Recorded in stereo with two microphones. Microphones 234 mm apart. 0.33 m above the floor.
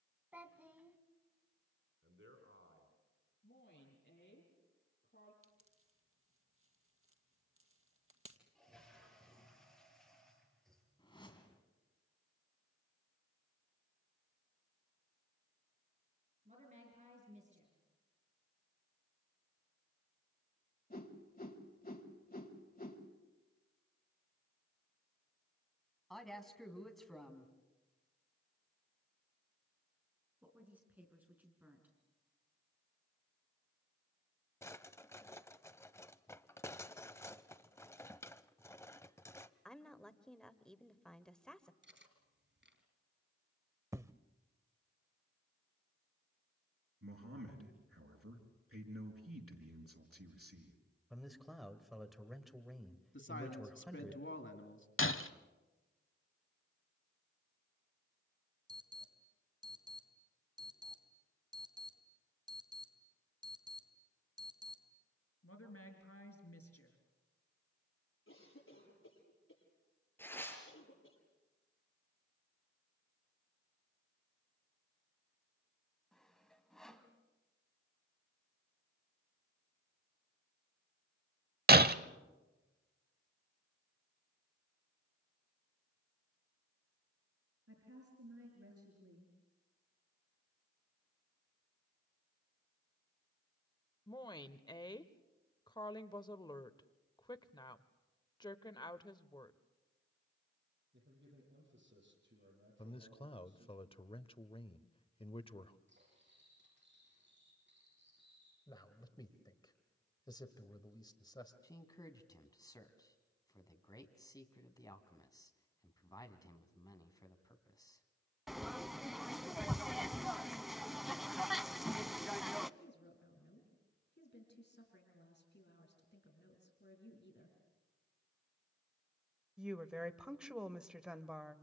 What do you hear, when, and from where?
0.3 s a child speaking: 5° right (ahead or behind), 2 m
2.0 s a man speaking: 60° right (ahead or behind), 3.5 m
3.4 s a woman speaking: 45° left (ahead or behind), 8.5 m
5.4 s a pop: 65° right (ahead or behind), 1.9 m
8.6 s a toilet flushing: centre (ahead or behind), 5.5 m
11.0 s a whoosh: 20° left (ahead or behind), 2.5 m
16.4 s a woman speaking: 30° right (ahead or behind), 6 m
20.9 s a whoosh: 40° left (ahead or behind), 1.9 m
26.1 s a woman speaking: centre (ahead or behind), 3 m
30.4 s a woman speaking: 5° right (ahead or behind), 4.5 m
34.6 s a drawer: 10° left (ahead or behind), 0.7 m
39.6 s a woman speaking: 5° left (ahead or behind), 1.1 m
41.8 s cutlery clinking: 55° right (ahead or behind), 3 m
43.9 s an explosion: 15° right (ahead or behind), 0.6 m
47.0 s a man speaking: 75° right (ahead or behind), 4 m
51.1 s a man speaking: centre (ahead or behind), 1.7 m
53.1 s a man speaking: 55° left (ahead or behind), 2 m
55.0 s breaking glass: 60° left (ahead or behind), 0.9 m
58.7 s an alarm: 20° right (ahead or behind), 3 m
65.4 s a woman speaking: 80° left, 4 m
68.3 s a cough: 60° left (ahead or behind), 8.5 m
70.2 s tearing paper: 10° left (ahead or behind), 4 m
76.1 s sawing: centre (ahead or behind), 2 m
81.7 s breaking glass: 45° right (ahead or behind), 0.7 m
87.7 s a woman speaking: 80° right, 5 m
94.1 s a woman speaking: 20° left (ahead or behind), 0.9 m
100.9 s a man speaking: 50° right (ahead or behind), 9.5 m
102.8 s a man speaking: 25° left (ahead or behind), 0.8 m
105.9 s cutlery clinking: 50° right (ahead or behind), 9 m
108.7 s a man speaking: 15° left (ahead or behind), 1.6 m
111.6 s a man speaking: 15° left (ahead or behind), 2 m
118.5 s frying: centre (ahead or behind), 0.6 m
122.8 s a woman speaking: 50° left (ahead or behind), 4 m
129.6 s a woman speaking: 5° right (ahead or behind), 1.0 m